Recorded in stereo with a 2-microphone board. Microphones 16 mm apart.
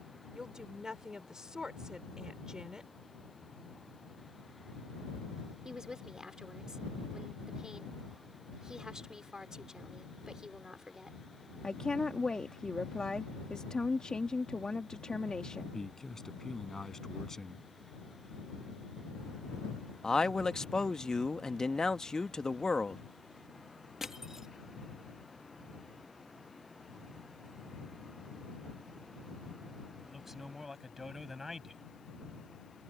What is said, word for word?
You'll do nothing of the sort, said Aunt Janet. He was with me afterwards, when the pain... He hushed me far too gently, but he will not forget. I cannot wait, he replied, his tone changing to one of determination. He cast appealing eyes towards him. I will expose you and denounce you to the world. Looks no more like a dodo than I do.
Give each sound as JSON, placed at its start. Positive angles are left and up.
{"t": 0.3, "sound": "a woman speaking", "side_deg": -45}
{"t": 5.7, "sound": "a woman speaking", "side_deg": -50}
{"t": 11.6, "sound": "a woman speaking", "side_deg": 60}
{"t": 15.7, "sound": "a man speaking", "side_deg": 30}
{"t": 20.0, "sound": "a man speaking", "side_deg": 40}
{"t": 24.0, "sound": "crushing", "side_deg": -25}
{"t": 30.0, "sound": "a man speaking", "side_deg": -20}